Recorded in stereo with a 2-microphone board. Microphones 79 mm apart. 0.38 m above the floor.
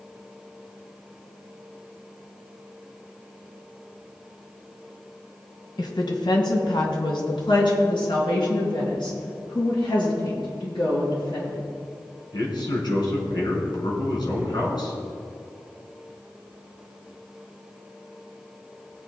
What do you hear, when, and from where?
5.8 s a woman speaking: 65° left (ahead or behind), 1.9 m; by 11.6 s 85° left, 7 m
12.3 s a man speaking: 65° left (ahead or behind), 3.5 m